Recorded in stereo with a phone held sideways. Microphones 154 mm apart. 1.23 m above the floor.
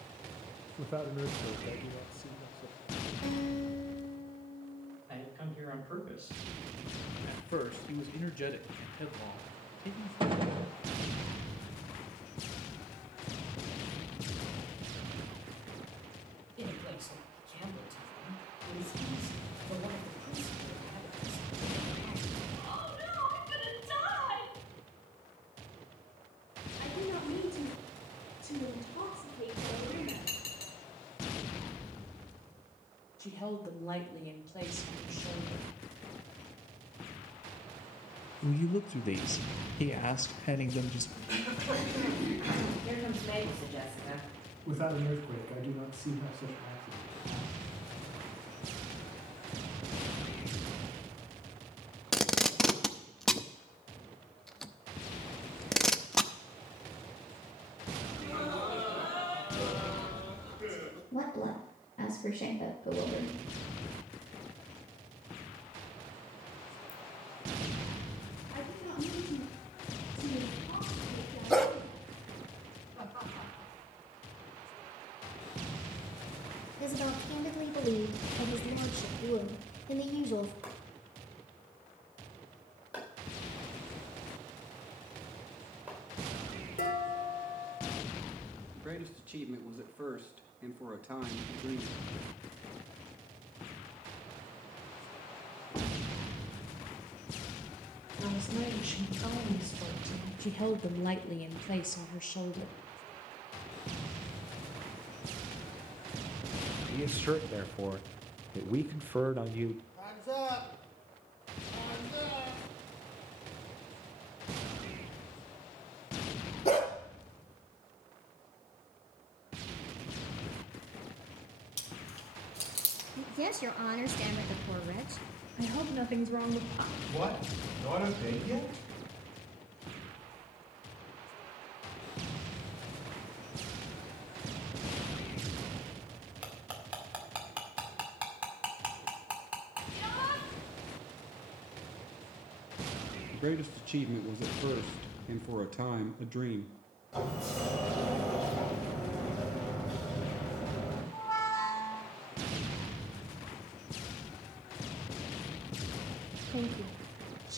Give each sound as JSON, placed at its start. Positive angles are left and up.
{"t": 0.8, "sound": "a man speaking", "side_deg": -15, "distance_m": 0.8}
{"t": 3.2, "sound": "a guitar", "side_deg": 35, "distance_m": 2.0}
{"t": 5.1, "sound": "a man speaking", "side_deg": -10, "distance_m": 5.5}
{"t": 7.3, "sound": "a man speaking", "side_deg": 65, "distance_m": 1.0}
{"t": 10.2, "sound": "a gunshot", "side_deg": -30, "distance_m": 0.9}
{"t": 16.6, "sound": "a man speaking", "side_deg": -35, "distance_m": 3.0}
{"t": 22.6, "sound": "a woman speaking", "side_deg": 5, "distance_m": 3.5}
{"t": 26.8, "sound": "a woman speaking", "side_deg": 80, "distance_m": 3.0}
{"t": 30.1, "sound": "dishes clattering", "side_deg": 80, "distance_m": 2.0}
{"t": 33.2, "sound": "a woman speaking", "side_deg": 20, "distance_m": 2.5}
{"t": 38.4, "sound": "a woman speaking", "side_deg": 55, "distance_m": 0.6}
{"t": 41.1, "sound": "throat clearing", "side_deg": -20, "distance_m": 4.0}
{"t": 42.8, "sound": "a woman speaking", "side_deg": 10, "distance_m": 3.5}
{"t": 44.7, "sound": "a man speaking", "side_deg": -40, "distance_m": 2.5}
{"t": 52.1, "sound": "tape being pulled", "side_deg": 5, "distance_m": 0.6}
{"t": 58.2, "sound": "laughter", "side_deg": -20, "distance_m": 7.0}
{"t": 61.1, "sound": "a woman speaking", "side_deg": 50, "distance_m": 2.5}
{"t": 66.9, "sound": "a ringtone", "side_deg": -25, "distance_m": 4.5}
{"t": 68.5, "sound": "a woman speaking", "side_deg": 60, "distance_m": 3.0}
{"t": 71.5, "sound": "a dog barking", "side_deg": 0, "distance_m": 1.5}
{"t": 73.0, "sound": "laughter", "side_deg": -20, "distance_m": 6.5}
{"t": 76.8, "sound": "a woman speaking", "side_deg": 55, "distance_m": 1.6}
{"t": 80.6, "sound": "chopping", "side_deg": -10, "distance_m": 4.0}
{"t": 86.8, "sound": "dishes clattering", "side_deg": 75, "distance_m": 3.0}
{"t": 88.8, "sound": "a man speaking", "side_deg": -10, "distance_m": 1.7}
{"t": 95.7, "sound": "a thud", "side_deg": 25, "distance_m": 1.0}
{"t": 98.2, "sound": "a woman speaking", "side_deg": -5, "distance_m": 4.0}
{"t": 100.4, "sound": "a woman speaking", "side_deg": 60, "distance_m": 1.0}
{"t": 106.9, "sound": "a man speaking", "side_deg": -15, "distance_m": 0.5}
{"t": 110.0, "sound": "a man speaking", "side_deg": 20, "distance_m": 2.5}
{"t": 116.7, "sound": "a dog barking", "side_deg": 50, "distance_m": 2.5}
{"t": 121.8, "sound": "chewing", "side_deg": 45, "distance_m": 1.7}
{"t": 123.2, "sound": "a woman speaking", "side_deg": -70, "distance_m": 0.5}
{"t": 125.6, "sound": "a woman speaking", "side_deg": -65, "distance_m": 1.1}
{"t": 127.1, "sound": "a man speaking", "side_deg": 0, "distance_m": 6.0}
{"t": 136.4, "sound": "cutlery clinking", "side_deg": -10, "distance_m": 2.5}
{"t": 139.9, "sound": "a shout", "side_deg": 25, "distance_m": 5.0}
{"t": 143.3, "sound": "a man speaking", "side_deg": -60, "distance_m": 0.6}
{"t": 147.1, "sound": "a sliding door", "side_deg": 0, "distance_m": 5.0}
{"t": 151.1, "sound": "a squeak", "side_deg": 20, "distance_m": 0.8}
{"t": 156.5, "sound": "a woman speaking", "side_deg": -25, "distance_m": 0.6}